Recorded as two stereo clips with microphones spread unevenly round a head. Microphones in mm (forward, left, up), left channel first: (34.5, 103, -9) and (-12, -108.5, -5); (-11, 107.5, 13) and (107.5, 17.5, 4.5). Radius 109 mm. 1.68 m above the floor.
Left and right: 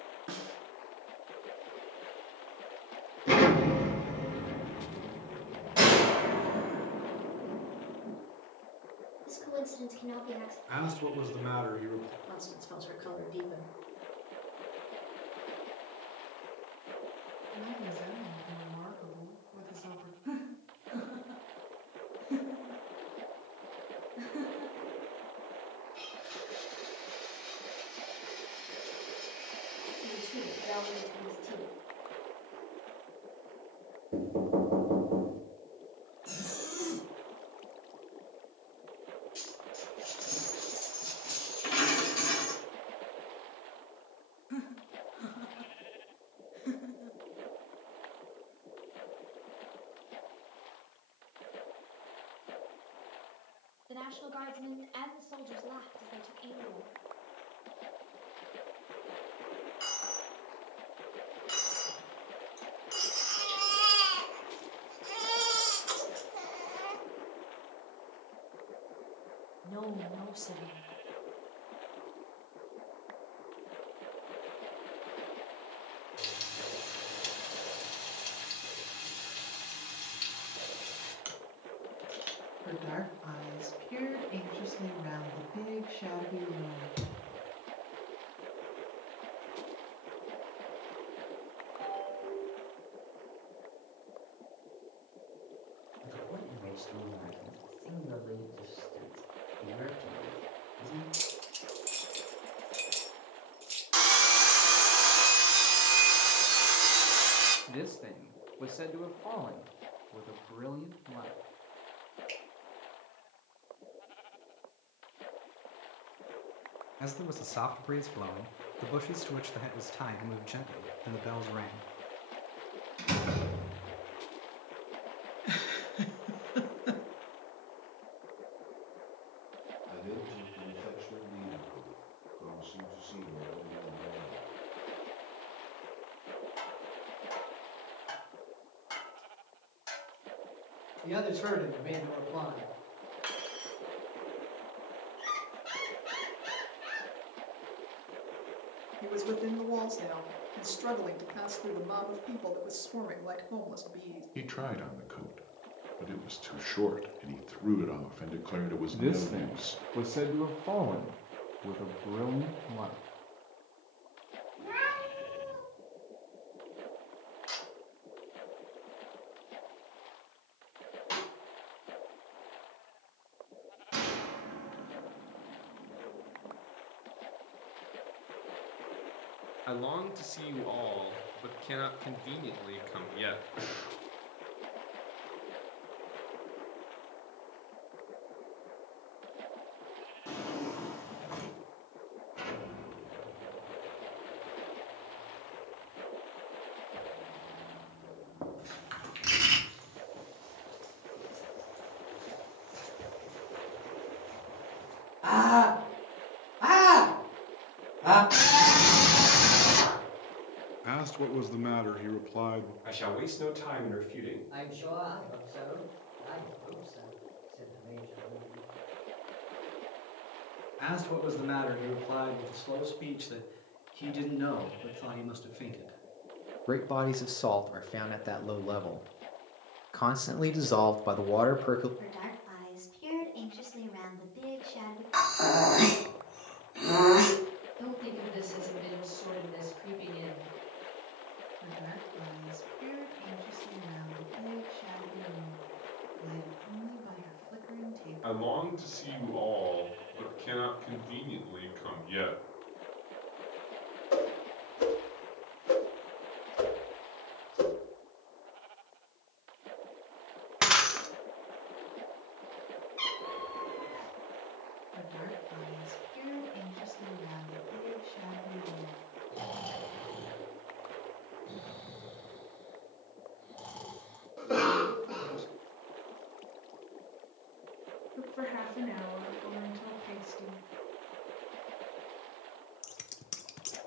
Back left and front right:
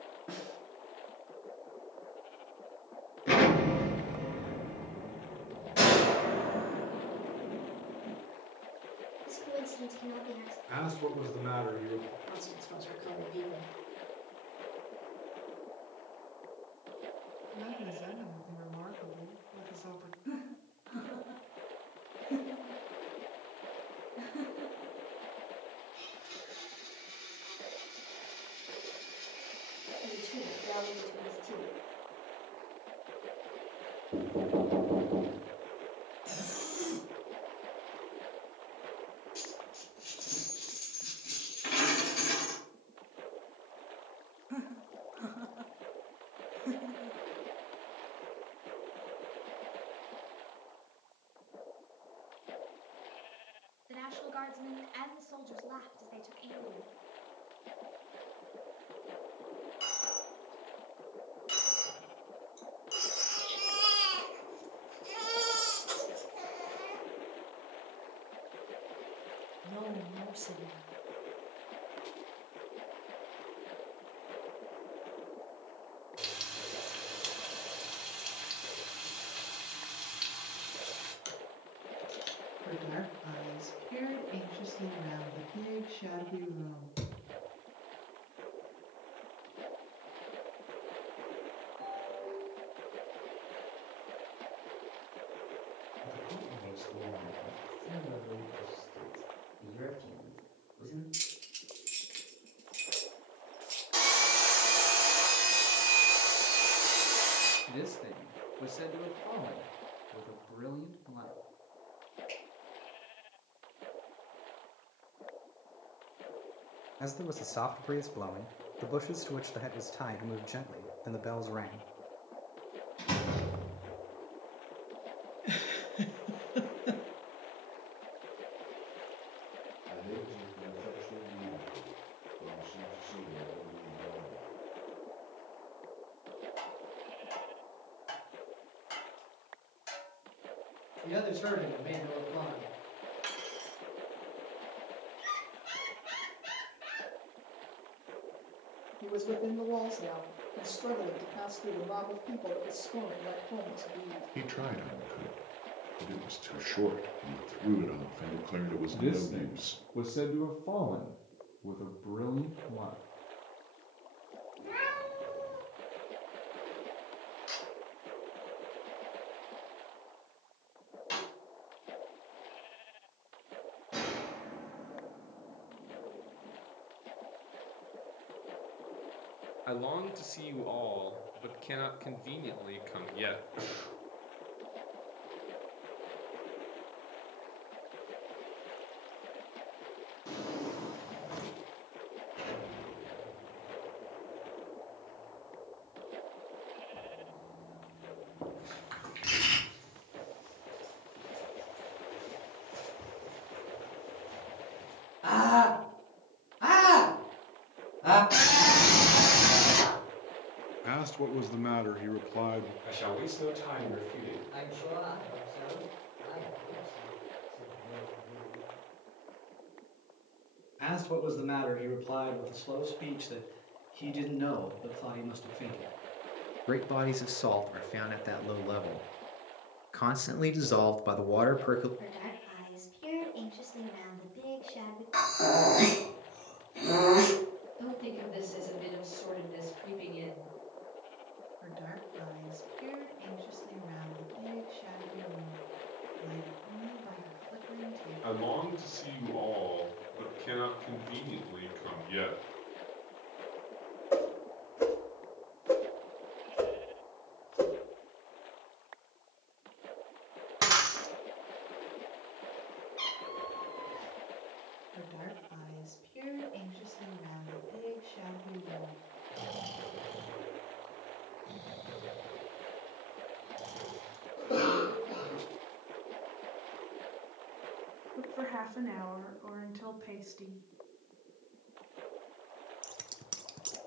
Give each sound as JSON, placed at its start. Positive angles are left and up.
{"t": 0.3, "sound": "a snare drum", "azimuth_deg": -135, "distance_m": 1.0}
{"t": 3.3, "sound": "an explosion", "azimuth_deg": 140, "distance_m": 4.0}
{"t": 5.8, "sound": "a gunshot", "azimuth_deg": -175, "distance_m": 2.5}
{"t": 9.3, "sound": "a woman speaking", "azimuth_deg": 140, "distance_m": 3.0}
{"t": 10.7, "sound": "a man speaking", "azimuth_deg": -65, "distance_m": 1.4}
{"t": 12.2, "sound": "a woman speaking", "azimuth_deg": 145, "distance_m": 2.5}
{"t": 17.5, "sound": "a woman speaking", "azimuth_deg": -50, "distance_m": 1.9}
{"t": 20.2, "sound": "laughter", "azimuth_deg": 180, "distance_m": 1.5}
{"t": 25.9, "sound": "a blender", "azimuth_deg": 160, "distance_m": 3.0}
{"t": 30.0, "sound": "a woman speaking", "azimuth_deg": 150, "distance_m": 4.0}
{"t": 34.1, "sound": "knocking", "azimuth_deg": -80, "distance_m": 0.9}
{"t": 36.2, "sound": "a zipper", "azimuth_deg": 155, "distance_m": 2.0}
{"t": 39.4, "sound": "a dropped coin", "azimuth_deg": 145, "distance_m": 4.0}
{"t": 44.5, "sound": "laughter", "azimuth_deg": 40, "distance_m": 1.0}
{"t": 53.9, "sound": "a woman speaking", "azimuth_deg": -35, "distance_m": 1.4}
{"t": 59.8, "sound": "a dropped coin", "azimuth_deg": 145, "distance_m": 1.8}
{"t": 63.0, "sound": "a baby crying", "azimuth_deg": -100, "distance_m": 1.2}
{"t": 69.6, "sound": "a woman speaking", "azimuth_deg": 5, "distance_m": 0.9}
{"t": 76.2, "sound": "frying", "azimuth_deg": 50, "distance_m": 2.0}
{"t": 81.2, "sound": "a camera shutter", "azimuth_deg": 175, "distance_m": 0.7}
{"t": 82.7, "sound": "a woman speaking", "azimuth_deg": 160, "distance_m": 2.0}
{"t": 87.0, "sound": "a thud", "azimuth_deg": 160, "distance_m": 1.6}
{"t": 91.8, "sound": "a ringtone", "azimuth_deg": 175, "distance_m": 2.0}
{"t": 96.0, "sound": "a man speaking", "azimuth_deg": 155, "distance_m": 4.5}
{"t": 101.1, "sound": "keys jangling", "azimuth_deg": -55, "distance_m": 1.2}
{"t": 103.9, "sound": "sawing", "azimuth_deg": -100, "distance_m": 1.2}
{"t": 107.7, "sound": "a man speaking", "azimuth_deg": 160, "distance_m": 0.9}
{"t": 112.3, "sound": "a finger snap", "azimuth_deg": -160, "distance_m": 1.9}
{"t": 117.0, "sound": "a man speaking", "azimuth_deg": 70, "distance_m": 0.5}
{"t": 123.0, "sound": "a door slam", "azimuth_deg": -150, "distance_m": 1.9}
{"t": 125.4, "sound": "a giggle", "azimuth_deg": 100, "distance_m": 0.6}
{"t": 129.9, "sound": "a man speaking", "azimuth_deg": 170, "distance_m": 2.0}
{"t": 136.6, "sound": "tapping", "azimuth_deg": 150, "distance_m": 3.0}
{"t": 141.0, "sound": "a man speaking", "azimuth_deg": 170, "distance_m": 3.0}
{"t": 143.2, "sound": "cutlery clinking", "azimuth_deg": -25, "distance_m": 1.1}
{"t": 145.2, "sound": "a squeak", "azimuth_deg": 165, "distance_m": 3.5}
{"t": 149.0, "sound": "a woman speaking", "azimuth_deg": -145, "distance_m": 1.0}
{"t": 154.3, "sound": "a man speaking", "azimuth_deg": -10, "distance_m": 1.1}
{"t": 158.9, "sound": "a man speaking", "azimuth_deg": 180, "distance_m": 0.6}
{"t": 164.6, "sound": "a cat meowing", "azimuth_deg": 175, "distance_m": 4.0}
{"t": 167.5, "sound": "a camera shutter", "azimuth_deg": 155, "distance_m": 3.0}
{"t": 171.1, "sound": "a snare drum", "azimuth_deg": 155, "distance_m": 4.5}
{"t": 173.9, "sound": "a gunshot", "azimuth_deg": -130, "distance_m": 0.9}
{"t": 179.7, "sound": "a man speaking", "azimuth_deg": 120, "distance_m": 0.8}
{"t": 183.6, "sound": "breathing", "azimuth_deg": -5, "distance_m": 1.1}
{"t": 190.2, "sound": "a drawer", "azimuth_deg": 140, "distance_m": 1.2}
{"t": 192.3, "sound": "an explosion", "azimuth_deg": 170, "distance_m": 4.0}
{"t": 197.0, "sound": "writing", "azimuth_deg": -175, "distance_m": 1.5}
{"t": 198.6, "sound": "footsteps", "azimuth_deg": -80, "distance_m": 2.0}
{"t": 205.2, "sound": "a scream", "azimuth_deg": 180, "distance_m": 3.5}
{"t": 208.3, "sound": "a scream", "azimuth_deg": 125, "distance_m": 1.8}
{"t": 210.8, "sound": "a man speaking", "azimuth_deg": 125, "distance_m": 0.5}
{"t": 212.8, "sound": "a man speaking", "azimuth_deg": 155, "distance_m": 3.5}
{"t": 214.5, "sound": "a man speaking", "azimuth_deg": -175, "distance_m": 3.0}
{"t": 220.8, "sound": "a man speaking", "azimuth_deg": 115, "distance_m": 1.9}
{"t": 226.7, "sound": "a man speaking", "azimuth_deg": 150, "distance_m": 0.5}
{"t": 232.0, "sound": "a woman speaking", "azimuth_deg": 150, "distance_m": 3.0}
{"t": 235.1, "sound": "breathing", "azimuth_deg": 170, "distance_m": 4.0}
{"t": 237.8, "sound": "a woman speaking", "azimuth_deg": 150, "distance_m": 4.0}
{"t": 241.6, "sound": "a woman speaking", "azimuth_deg": -55, "distance_m": 1.9}
{"t": 248.2, "sound": "a man speaking", "azimuth_deg": 135, "distance_m": 3.0}
{"t": 254.1, "sound": "a whoosh", "azimuth_deg": 70, "distance_m": 1.1}
{"t": 260.6, "sound": "breaking glass", "azimuth_deg": -25, "distance_m": 0.9}
{"t": 263.0, "sound": "a cat meowing", "azimuth_deg": 145, "distance_m": 1.5}
{"t": 264.9, "sound": "a woman speaking", "azimuth_deg": 110, "distance_m": 1.6}
{"t": 269.3, "sound": "snoring", "azimuth_deg": -5, "distance_m": 1.3}
{"t": 274.4, "sound": "a cough", "azimuth_deg": 165, "distance_m": 0.7}
{"t": 278.2, "sound": "a woman speaking", "azimuth_deg": 30, "distance_m": 2.0}
{"t": 282.8, "sound": "scissors", "azimuth_deg": 20, "distance_m": 0.5}